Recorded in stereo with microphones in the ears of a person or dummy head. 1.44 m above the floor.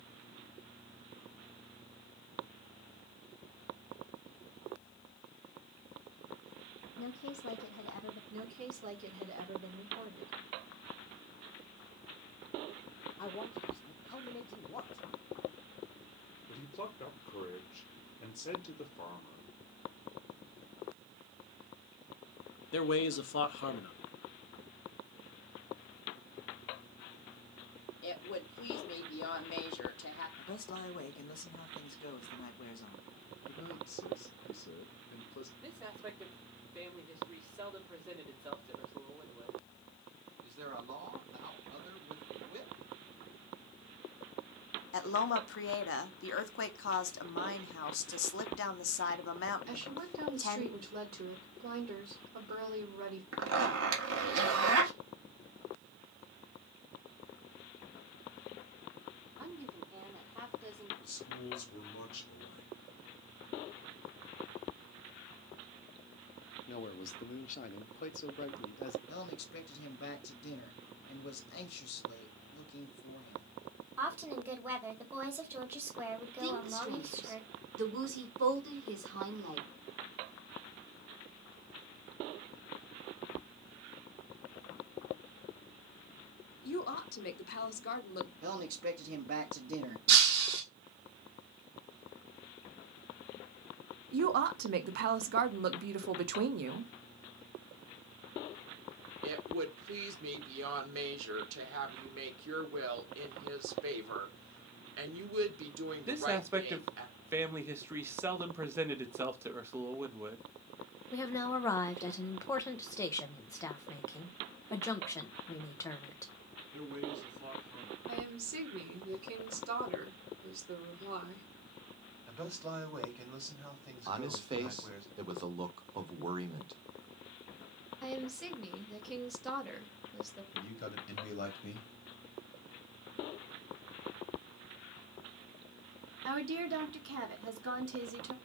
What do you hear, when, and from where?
7.0 s a woman speaking: 80° left, 0.7 m
8.3 s a woman speaking: 40° right (ahead or behind), 1.1 m
13.2 s a man speaking: 30° left (ahead or behind), 0.5 m
16.5 s a man speaking: 25° left (ahead or behind), 1.0 m
22.7 s a man speaking: 75° left (ahead or behind), 0.7 m
28.0 s a woman speaking: 70° left (ahead or behind), 1.3 m
30.4 s a man speaking: 55° left (ahead or behind), 1.0 m
33.5 s a man speaking: 65° left (ahead or behind), 1.0 m
35.6 s a man speaking: 10° right (ahead or behind), 1.8 m
40.4 s a man speaking: 40° right (ahead or behind), 1.3 m
44.9 s a woman speaking: 75° left (ahead or behind), 0.9 m
49.7 s a woman speaking: 50° right (ahead or behind), 1.6 m
53.3 s a zipper: 85° right, 1.5 m
59.4 s a woman speaking: 10° right (ahead or behind), 1.9 m
61.0 s a man speaking: 70° left (ahead or behind), 1.6 m
66.7 s a man speaking: 45° left (ahead or behind), 0.7 m
69.1 s a man speaking: 60° left (ahead or behind), 1.1 m
74.0 s a woman speaking: 15° right (ahead or behind), 1.4 m
76.4 s a woman speaking: 80° right, 2 m
86.6 s a woman speaking: 55° left (ahead or behind), 0.9 m
88.4 s a man speaking: 60° right (ahead or behind), 1.0 m
90.1 s breaking glass: 55° right (ahead or behind), 2.5 m
94.1 s a woman speaking: 60° right (ahead or behind), 0.6 m
99.2 s a woman speaking: 80° right, 1.5 m
106.1 s a man speaking: 15° right (ahead or behind), 0.9 m
111.1 s a woman speaking: 25° left (ahead or behind), 0.9 m
116.7 s a man speaking: 10° right (ahead or behind), 2 m
118.1 s a woman speaking: 55° right (ahead or behind), 1.5 m
122.3 s a man speaking: 10° right (ahead or behind), 2 m
124.0 s a man speaking: 30° right (ahead or behind), 0.8 m
128.0 s a woman speaking: 5° right (ahead or behind), 1.0 m
130.5 s a man speaking: 50° left (ahead or behind), 1.1 m
136.2 s a woman speaking: 80° right, 1.7 m